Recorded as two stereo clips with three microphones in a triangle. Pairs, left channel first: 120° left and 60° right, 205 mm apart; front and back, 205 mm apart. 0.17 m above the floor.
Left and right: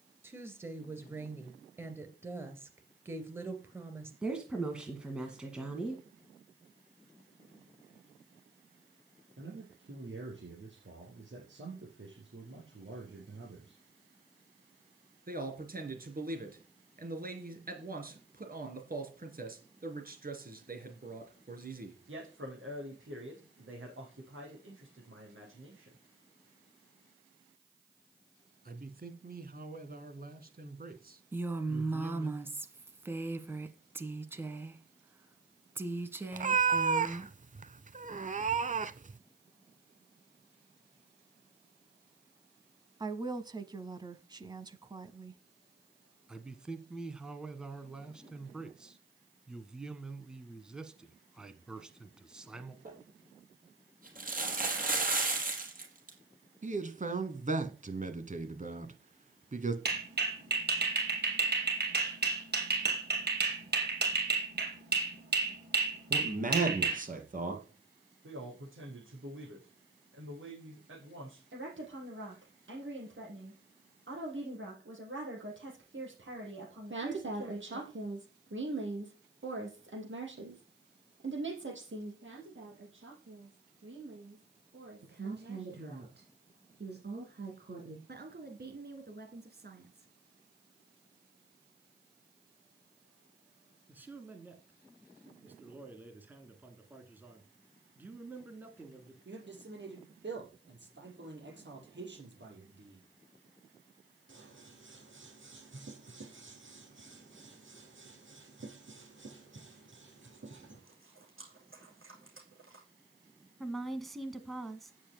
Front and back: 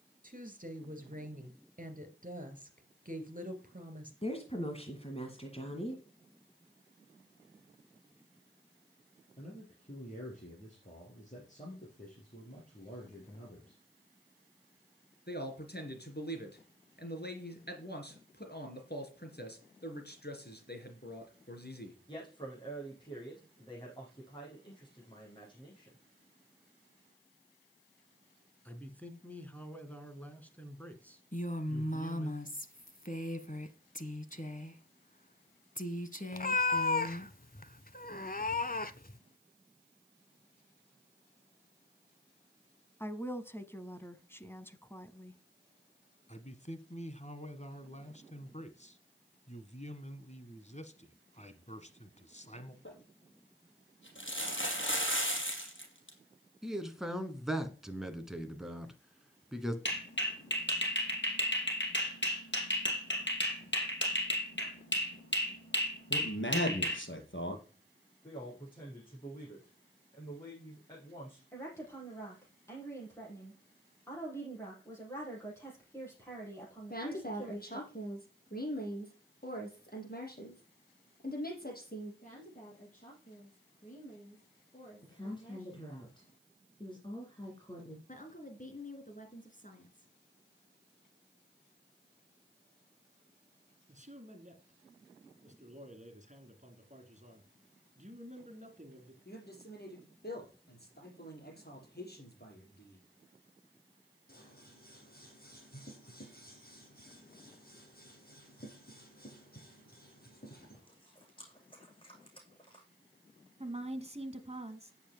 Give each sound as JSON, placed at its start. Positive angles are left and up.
{"t": 0.2, "sound": "a woman speaking", "azimuth_deg": -140, "distance_m": 2.5}
{"t": 4.2, "sound": "a woman speaking", "azimuth_deg": 20, "distance_m": 1.8}
{"t": 9.4, "sound": "a man speaking", "azimuth_deg": -50, "distance_m": 4.0}
{"t": 15.3, "sound": "a man speaking", "azimuth_deg": -25, "distance_m": 3.0}
{"t": 22.1, "sound": "a man speaking", "azimuth_deg": -70, "distance_m": 6.5}
{"t": 28.6, "sound": "a man speaking", "azimuth_deg": -80, "distance_m": 2.0}
{"t": 31.3, "sound": "a woman speaking", "azimuth_deg": 15, "distance_m": 1.4}
{"t": 36.3, "sound": "a cat meowing", "azimuth_deg": -25, "distance_m": 0.6}
{"t": 43.0, "sound": "a woman speaking", "azimuth_deg": -55, "distance_m": 1.0}
{"t": 46.3, "sound": "a man speaking", "azimuth_deg": 25, "distance_m": 1.3}
{"t": 52.9, "sound": "crumpling", "azimuth_deg": -15, "distance_m": 4.5}
{"t": 56.6, "sound": "a man speaking", "azimuth_deg": -95, "distance_m": 1.7}
{"t": 59.9, "sound": "a clap", "azimuth_deg": -25, "distance_m": 4.5}
{"t": 66.1, "sound": "a man speaking", "azimuth_deg": -15, "distance_m": 3.5}
{"t": 68.2, "sound": "a man speaking", "azimuth_deg": -65, "distance_m": 6.5}
{"t": 71.5, "sound": "a woman speaking", "azimuth_deg": -75, "distance_m": 6.5}
{"t": 76.9, "sound": "a woman speaking", "azimuth_deg": -40, "distance_m": 5.0}
{"t": 82.2, "sound": "a woman speaking", "azimuth_deg": -50, "distance_m": 5.5}
{"t": 85.0, "sound": "a woman speaking", "azimuth_deg": -60, "distance_m": 2.5}
{"t": 88.1, "sound": "a woman speaking", "azimuth_deg": -40, "distance_m": 2.5}
{"t": 93.9, "sound": "a man speaking", "azimuth_deg": -140, "distance_m": 2.5}
{"t": 99.2, "sound": "a man speaking", "azimuth_deg": -35, "distance_m": 5.5}
{"t": 104.3, "sound": "scissors", "azimuth_deg": -40, "distance_m": 4.5}
{"t": 110.7, "sound": "chewing", "azimuth_deg": -65, "distance_m": 8.0}
{"t": 113.6, "sound": "a woman speaking", "azimuth_deg": -150, "distance_m": 1.6}